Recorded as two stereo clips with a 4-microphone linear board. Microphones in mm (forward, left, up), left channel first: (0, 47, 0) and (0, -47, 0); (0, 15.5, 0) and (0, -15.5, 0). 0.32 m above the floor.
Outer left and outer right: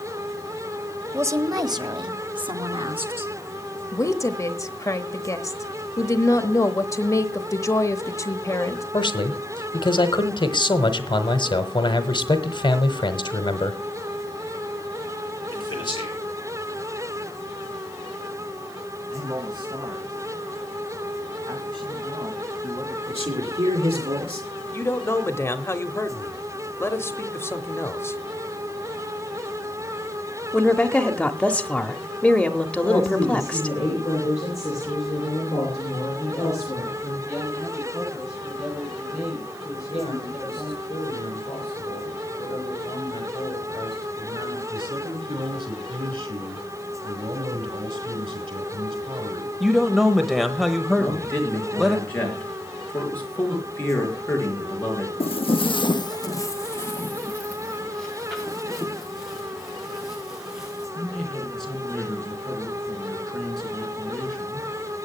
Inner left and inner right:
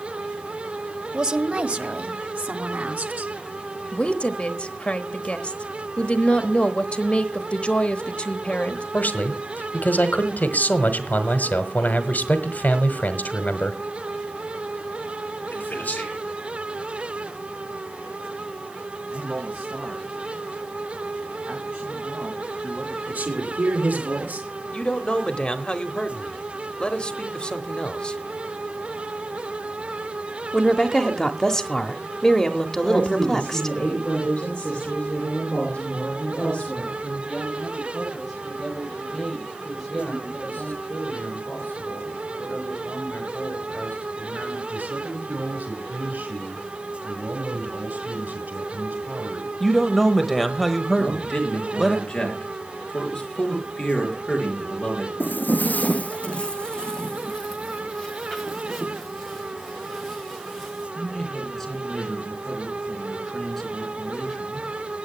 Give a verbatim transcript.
Was he miserly? Someone asked. Wait a bit, cried the guest, who did not know what to make of the joy of the two parents. Firstly, because I couldn't take so much upon myself when I have respected family friends to remember. Infinity. I'm almost starved. After she had gone, he wondered if she would hear his voice. You don't know, madame, how you heard me. Let us speak of something else. When Rebecca had got thus far, Miriam looked a little perplexed. Eight brothers and sisters living in Baltimore and elsewhere. The unhappy couples endeavored to make his young and their own children impossible. But it was on their whole as the second girl was a clean shoe, and one also was a gentleman's pottery. You don't know, madame, how you hurt me. Didn't make Let it object, for it was full of fear of hurting the beloved.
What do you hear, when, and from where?
1.1 s a woman speaking: 25° right (ahead or behind), 1.0 m; by 3.4 s 65° right (ahead or behind), 2.5 m
3.9 s a woman speaking: 30° left (ahead or behind), 1.0 m
8.9 s a man speaking: 50° left (ahead or behind), 1.3 m
15.5 s a man speaking: 45° left (ahead or behind), 7 m
19.1 s a man speaking: 55° right (ahead or behind), 2 m
23.1 s a man speaking: 75° right (ahead or behind), 5 m
24.7 s a man speaking: 25° left (ahead or behind), 1.0 m
30.5 s a woman speaking: 10° left (ahead or behind), 0.9 m
32.8 s a woman speaking: 30° left (ahead or behind), 8 m
37.2 s a man speaking: centre (ahead or behind), 6.5 m
39.7 s a man speaking: 55° left (ahead or behind), 6 m
44.7 s a man speaking: 65° right (ahead or behind), 5 m
49.6 s a man speaking: centre (ahead or behind), 1.0 m
51.0 s a man speaking: 15° left (ahead or behind), 5.5 m
55.2 s footsteps: 75° left (ahead or behind), 0.9 m; by 60.9 s 5° right (ahead or behind), 4.5 m
61.0 s a man speaking: 5° left (ahead or behind), 3.5 m